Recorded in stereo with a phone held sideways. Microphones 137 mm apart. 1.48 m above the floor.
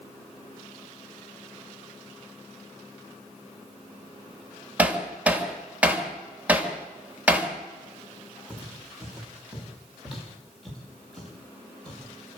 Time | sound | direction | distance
4.8 | hammering | 10° right (ahead or behind) | 3 m
8.5 | footsteps | 10° right (ahead or behind) | 8 m